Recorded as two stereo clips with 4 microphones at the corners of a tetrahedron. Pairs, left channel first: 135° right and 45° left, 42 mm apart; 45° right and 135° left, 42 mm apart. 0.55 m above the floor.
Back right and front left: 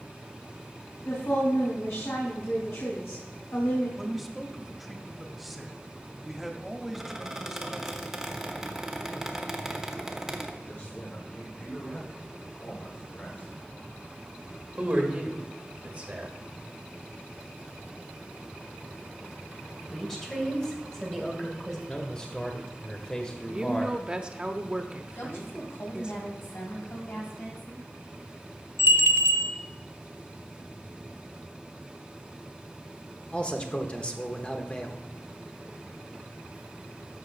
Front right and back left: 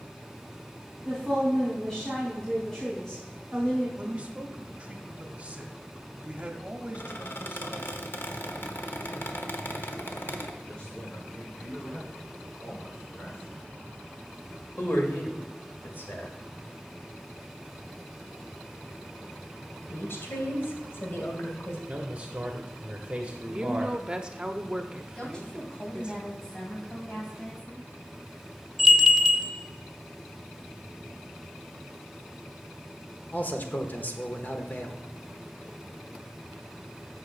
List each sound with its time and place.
1.1 s a woman speaking: 125° right, 4 m
4.0 s a man speaking: 135° left, 1.1 m
6.9 s a squeak: 35° right, 1.1 m
10.6 s a man speaking: 105° right, 2 m
14.8 s a man speaking: 15° right, 2 m
19.9 s a woman speaking: 55° right, 2.5 m
21.9 s a man speaking: 170° left, 1.1 m
23.5 s a woman speaking: 90° left, 0.8 m
25.1 s a woman speaking: 115° right, 3 m
28.8 s a bell: 45° left, 0.8 m
33.3 s a man speaking: 75° right, 1.2 m